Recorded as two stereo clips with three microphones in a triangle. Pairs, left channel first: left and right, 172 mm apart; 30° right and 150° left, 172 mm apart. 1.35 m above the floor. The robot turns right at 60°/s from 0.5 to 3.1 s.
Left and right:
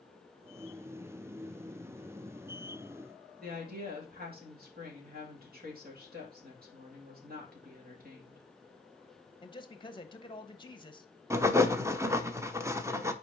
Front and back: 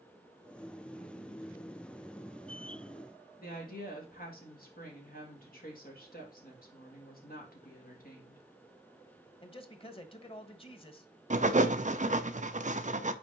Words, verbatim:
The idea of passing the spring and having to trace our steps next morning was not to be entertained. And just because I took it all to Jesus.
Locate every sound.
3.4 s a woman speaking: 60° right, 2.5 m
9.4 s a man speaking: 25° left, 1.0 m
11.3 s writing: 165° right, 0.6 m